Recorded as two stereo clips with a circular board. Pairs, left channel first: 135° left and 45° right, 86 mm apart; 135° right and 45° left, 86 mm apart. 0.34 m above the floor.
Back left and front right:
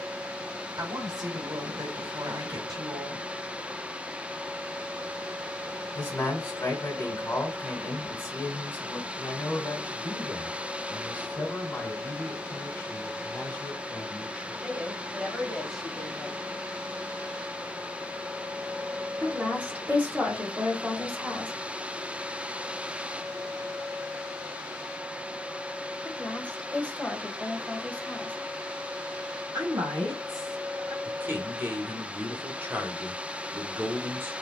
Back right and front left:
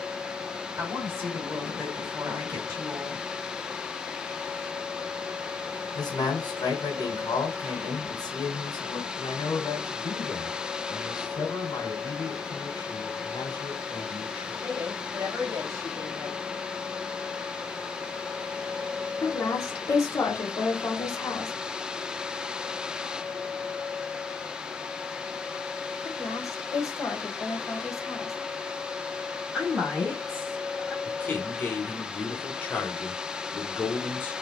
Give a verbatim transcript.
I want to see the world a bit before I get too old. This man, distracted by being called, came in and seeing him somewhat, and I know that to be there. And was severed by a immediate connection with Nazareth and Egypt. Okay, whatever it is, you can like. At last, they started for their father's house. At last, they started for their father's house. I might. The king gave him a beautiful charger with golden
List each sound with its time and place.
0.8 s a woman speaking: 5° right, 2.5 m
6.0 s a man speaking: 160° right, 1.8 m
9.2 s a man speaking: 155° right, 1.9 m
14.6 s a woman speaking: 40° left, 1.6 m
19.2 s a woman speaking: 105° right, 1.1 m
26.1 s a woman speaking: 160° right, 1.2 m
29.5 s a woman speaking: 30° right, 2.5 m
31.1 s a man speaking: 85° right, 1.2 m